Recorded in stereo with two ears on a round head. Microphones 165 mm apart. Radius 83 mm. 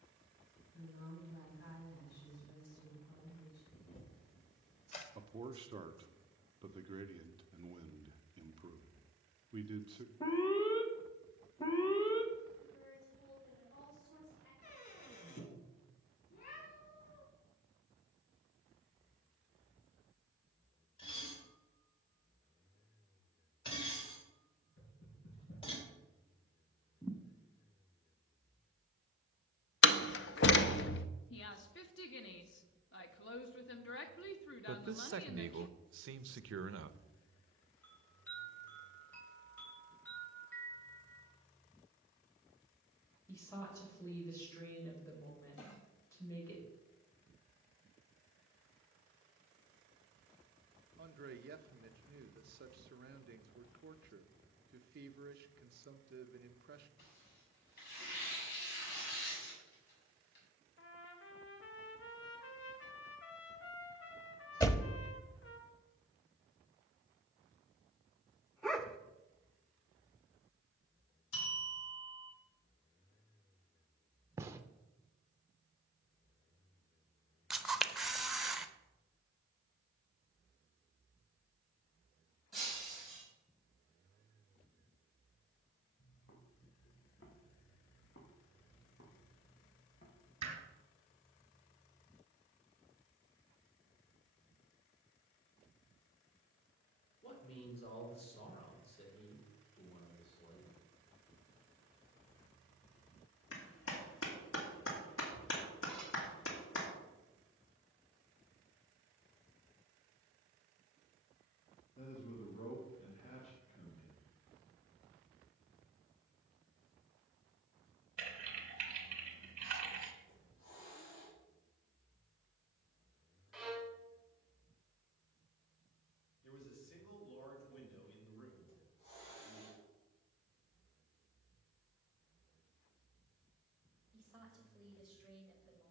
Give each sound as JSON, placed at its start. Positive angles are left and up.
{"t": 0.7, "sound": "a woman speaking", "side_deg": 65, "distance_m": 6.0}
{"t": 3.7, "sound": "a camera shutter", "side_deg": 35, "distance_m": 1.1}
{"t": 5.2, "sound": "a man speaking", "side_deg": -25, "distance_m": 0.6}
{"t": 10.2, "sound": "an alarm", "side_deg": 25, "distance_m": 1.2}
{"t": 12.6, "sound": "a woman speaking", "side_deg": 60, "distance_m": 3.5}
{"t": 14.6, "sound": "a squeak", "side_deg": 45, "distance_m": 1.6}
{"t": 16.3, "sound": "a cat meowing", "side_deg": 50, "distance_m": 4.0}
{"t": 21.0, "sound": "dishes clattering", "side_deg": 30, "distance_m": 2.5}
{"t": 24.8, "sound": "knocking", "side_deg": 65, "distance_m": 5.5}
{"t": 27.0, "sound": "a thud", "side_deg": 10, "distance_m": 1.2}
{"t": 29.8, "sound": "a door slam", "side_deg": 65, "distance_m": 0.6}
{"t": 31.3, "sound": "a woman speaking", "side_deg": 65, "distance_m": 1.3}
{"t": 34.7, "sound": "a man speaking", "side_deg": -70, "distance_m": 0.6}
{"t": 37.8, "sound": "a chime", "side_deg": 10, "distance_m": 3.0}
{"t": 43.3, "sound": "a woman speaking", "side_deg": 15, "distance_m": 4.0}
{"t": 45.6, "sound": "a cough", "side_deg": 75, "distance_m": 1.8}
{"t": 51.0, "sound": "a man speaking", "side_deg": -55, "distance_m": 0.8}
{"t": 57.0, "sound": "tearing paper", "side_deg": 60, "distance_m": 6.0}
{"t": 60.8, "sound": "a trumpet", "side_deg": 70, "distance_m": 1.6}
{"t": 64.6, "sound": "a door slam", "side_deg": 15, "distance_m": 0.9}
{"t": 68.6, "sound": "a dog barking", "side_deg": 0, "distance_m": 0.6}
{"t": 71.3, "sound": "a bell", "side_deg": 85, "distance_m": 4.5}
{"t": 74.4, "sound": "a gunshot", "side_deg": -15, "distance_m": 0.6}
{"t": 77.5, "sound": "a camera shutter", "side_deg": 0, "distance_m": 0.6}
{"t": 82.5, "sound": "breaking glass", "side_deg": 0, "distance_m": 4.5}
{"t": 86.0, "sound": "footsteps", "side_deg": 50, "distance_m": 3.5}
{"t": 90.4, "sound": "hammering", "side_deg": -35, "distance_m": 3.5}
{"t": 97.2, "sound": "a man speaking", "side_deg": 35, "distance_m": 3.0}
{"t": 103.5, "sound": "a clap", "side_deg": 80, "distance_m": 2.5}
{"t": 105.9, "sound": "dishes clattering", "side_deg": 5, "distance_m": 6.0}
{"t": 112.0, "sound": "a man speaking", "side_deg": 35, "distance_m": 1.8}
{"t": 118.2, "sound": "typing on a keyboard", "side_deg": -45, "distance_m": 2.5}
{"t": 120.2, "sound": "a hiss", "side_deg": 75, "distance_m": 4.5}
{"t": 123.5, "sound": "a violin", "side_deg": 0, "distance_m": 1.2}
{"t": 126.4, "sound": "a man speaking", "side_deg": 80, "distance_m": 3.5}
{"t": 128.7, "sound": "a hiss", "side_deg": 40, "distance_m": 5.0}
{"t": 134.1, "sound": "a woman speaking", "side_deg": -5, "distance_m": 5.0}